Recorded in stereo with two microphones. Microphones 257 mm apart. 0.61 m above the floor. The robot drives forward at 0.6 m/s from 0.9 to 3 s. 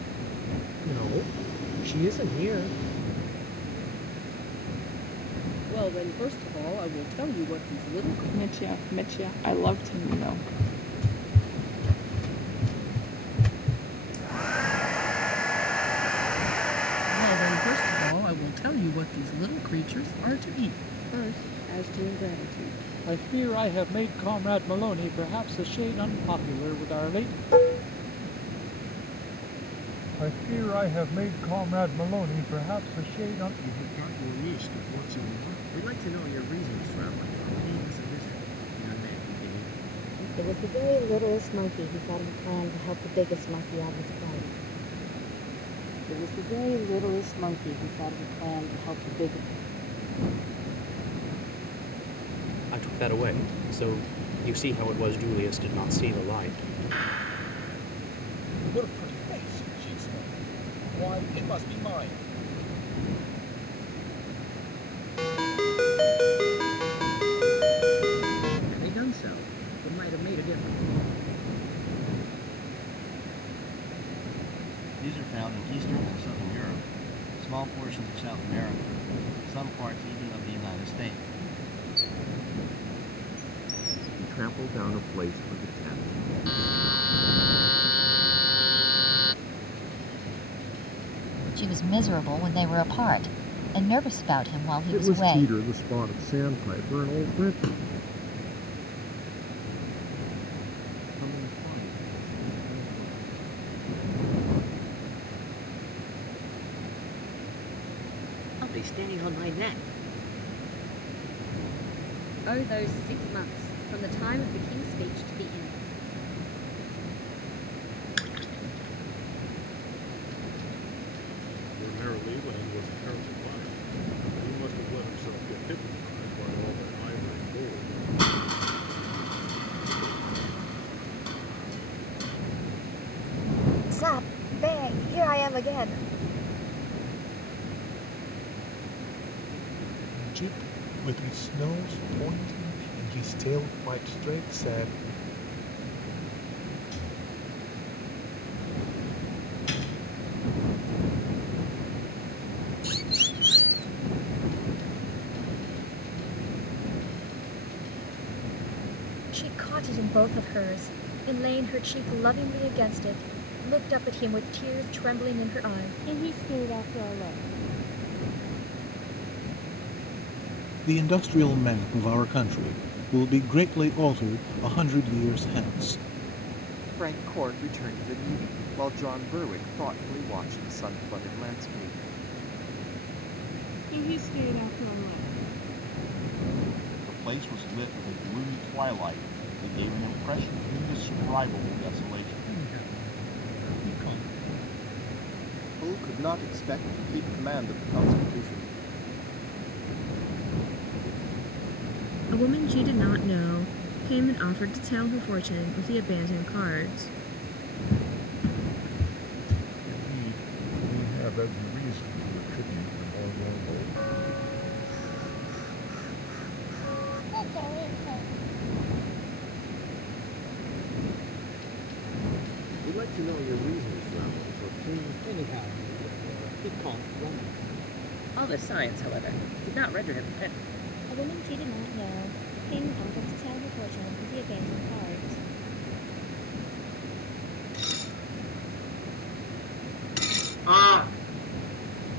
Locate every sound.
0.8 s a woman speaking: 50° right (ahead or behind); by 2.8 s 35° right (ahead or behind)
5.7 s a woman speaking: 20° left (ahead or behind)
8.3 s a woman speaking: 25° left (ahead or behind)
9.7 s a cupboard door: 5° left (ahead or behind)
14.1 s a hair dryer: 5° left (ahead or behind)
17.1 s a woman speaking: 65° left (ahead or behind)
21.1 s a woman speaking: 35° left (ahead or behind)
23.1 s a man speaking: 20° left (ahead or behind)
27.5 s dishes clattering: 50° left (ahead or behind)
30.2 s a man speaking: 5° right (ahead or behind)
33.6 s a man speaking: 50° left (ahead or behind)
35.7 s a man speaking: 65° left (ahead or behind)
40.4 s a woman speaking: 30° left (ahead or behind)
46.1 s a woman speaking: 25° left (ahead or behind)
52.7 s a man speaking: 35° left (ahead or behind)
56.9 s a gunshot: 55° right (ahead or behind)
58.7 s a man speaking: 25° left (ahead or behind)
65.2 s a ringtone: centre (ahead or behind)
68.7 s a man speaking: 80° left
75.0 s a man speaking: 5° right (ahead or behind)
82.0 s a squeak: 35° right (ahead or behind)
84.2 s a man speaking: 10° right (ahead or behind)
86.5 s a buzzer: 65° left (ahead or behind)
91.6 s a woman speaking: 20° left (ahead or behind)
94.9 s a man speaking: 10° right (ahead or behind)
97.6 s a thud: 85° left
101.2 s a man speaking: 85° right
108.6 s a man speaking: 45° right (ahead or behind)
112.5 s a woman speaking: 40° left (ahead or behind)
118.2 s a splash: 50° right (ahead or behind)
121.8 s a man speaking: 55° left (ahead or behind)
128.2 s crushing: 65° right (ahead or behind)
133.9 s a woman speaking: 10° left (ahead or behind)
140.1 s a man speaking: 25° left (ahead or behind)
146.9 s a rattle: 45° left (ahead or behind)
152.8 s a siren: 35° right (ahead or behind); by 153.9 s 50° right (ahead or behind)
159.3 s a woman speaking: 60° right (ahead or behind)
166.1 s a woman speaking: 20° left (ahead or behind)
170.9 s a man speaking: 25° left (ahead or behind)
177.0 s a woman speaking: 10° right (ahead or behind)
183.9 s a woman speaking: 85° left
187.1 s a man speaking: 20° right (ahead or behind)
192.5 s a man speaking: 60° left (ahead or behind)
195.8 s a man speaking: 15° right (ahead or behind)
202.3 s a woman speaking: 60° left (ahead or behind)
207.9 s a cupboard door: 70° left (ahead or behind)
209.9 s a man speaking: 60° left (ahead or behind)
213.9 s a bell: 70° left (ahead or behind)
217.3 s a child speaking: 20° left (ahead or behind)
222.8 s a man speaking: 50° right (ahead or behind)
225.2 s a man speaking: 30° right (ahead or behind)
228.4 s a woman speaking: 45° left (ahead or behind)
231.1 s a woman speaking: 30° left (ahead or behind)
237.7 s dishes clattering: 75° left (ahead or behind)
240.7 s a scream: 55° right (ahead or behind)